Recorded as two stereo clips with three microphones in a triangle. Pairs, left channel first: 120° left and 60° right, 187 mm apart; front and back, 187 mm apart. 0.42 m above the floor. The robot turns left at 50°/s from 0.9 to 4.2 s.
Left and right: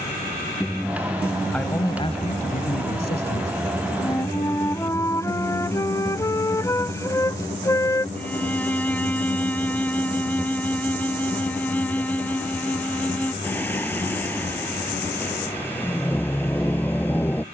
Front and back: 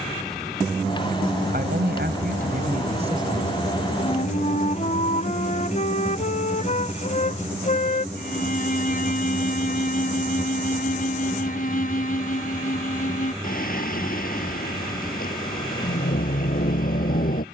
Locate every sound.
1.5 s a man speaking: 155° right; by 3.5 s 105° left
4.0 s a flute: 55° left; by 8.1 s 45° left
8.2 s a violin: 40° left
13.4 s singing: 40° left